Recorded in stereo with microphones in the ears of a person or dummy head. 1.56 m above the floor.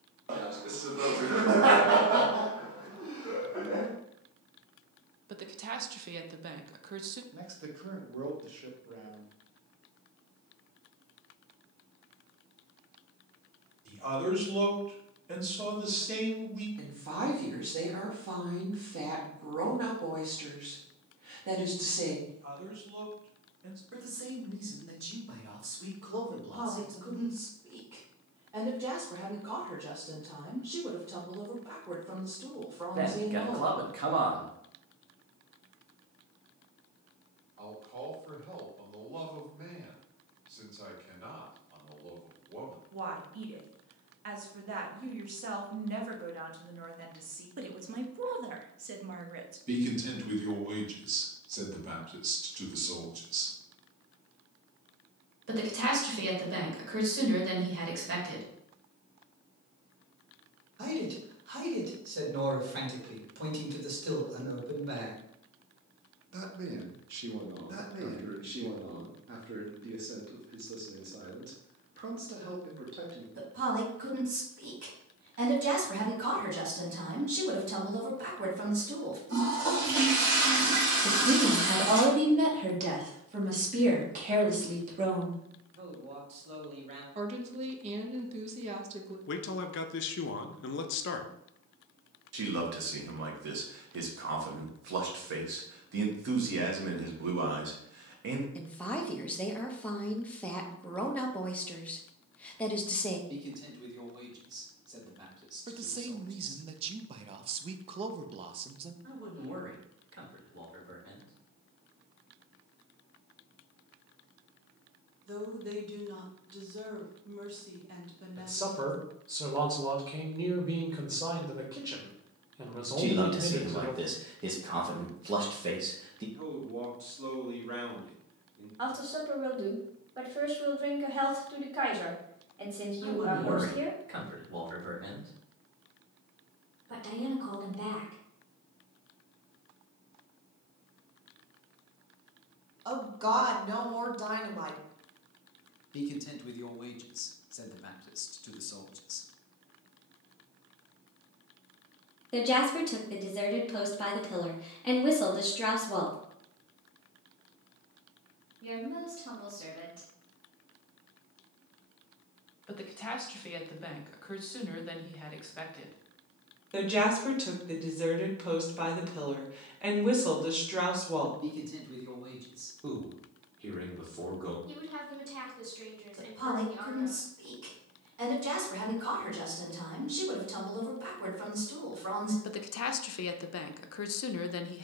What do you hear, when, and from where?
0.3 s laughter: 45° right (ahead or behind), 0.9 m; by 3.9 s 15° right (ahead or behind), 1.4 m
5.3 s a woman speaking: 50° right (ahead or behind), 0.5 m
7.3 s a man speaking: 80° right, 1.2 m
13.8 s a man speaking: 40° right (ahead or behind), 1.9 m
16.8 s a woman speaking: 60° right (ahead or behind), 1.4 m
22.3 s a man speaking: 55° right (ahead or behind), 1.4 m
23.9 s a man speaking: 85° right, 2 m
26.3 s a woman speaking: 15° right (ahead or behind), 0.9 m
32.9 s a man speaking: 60° right (ahead or behind), 1.0 m
37.6 s a man speaking: 55° right (ahead or behind), 2 m
42.9 s a woman speaking: 50° right (ahead or behind), 1.0 m
47.6 s a woman speaking: 50° right (ahead or behind), 0.6 m
49.7 s a man speaking: 45° right (ahead or behind), 1.6 m
55.5 s a woman speaking: 60° right (ahead or behind), 2 m
60.8 s a man speaking: 60° right (ahead or behind), 2 m
66.3 s a man speaking: 65° right (ahead or behind), 1.0 m
67.7 s a man speaking: 55° right (ahead or behind), 1.3 m
73.3 s a woman speaking: 75° right (ahead or behind), 2.5 m
79.3 s a toilet flushing: 65° right (ahead or behind), 2 m
81.0 s a woman speaking: 45° right (ahead or behind), 1.7 m
85.7 s a man speaking: 40° right (ahead or behind), 1.3 m
87.2 s a woman speaking: 40° right (ahead or behind), 0.8 m
89.3 s a man speaking: 55° left (ahead or behind), 0.5 m
92.3 s a man speaking: 70° right (ahead or behind), 1.1 m
98.5 s a woman speaking: 5° left (ahead or behind), 0.6 m
103.3 s a man speaking: 25° right (ahead or behind), 1.8 m
105.7 s a man speaking: 30° right (ahead or behind), 0.5 m
109.0 s a man speaking: 80° right, 2 m
115.3 s a woman speaking: 65° right (ahead or behind), 1.8 m
118.4 s a man speaking: 20° right (ahead or behind), 1.1 m
123.0 s a man speaking: 30° right (ahead or behind), 0.7 m
126.3 s a man speaking: 40° right (ahead or behind), 1.3 m
128.8 s a woman speaking: 30° right (ahead or behind), 1.3 m
133.0 s a man speaking: 60° right (ahead or behind), 1.8 m
136.9 s a woman speaking: 70° right (ahead or behind), 2 m
142.8 s a woman speaking: 25° right (ahead or behind), 1.2 m
145.9 s a man speaking: 85° left, 0.7 m
152.3 s a woman speaking: 5° left (ahead or behind), 0.9 m
158.6 s a woman speaking: 45° right (ahead or behind), 1.0 m
162.7 s a woman speaking: 10° left (ahead or behind), 0.9 m
166.7 s a woman speaking: 10° right (ahead or behind), 1.3 m
171.4 s a man speaking: 75° right (ahead or behind), 2.5 m
172.8 s a man speaking: 25° right (ahead or behind), 1.3 m
174.7 s a woman speaking: 80° right, 2.5 m
176.2 s a woman speaking: 80° right, 2.5 m
182.4 s a woman speaking: 80° left, 0.5 m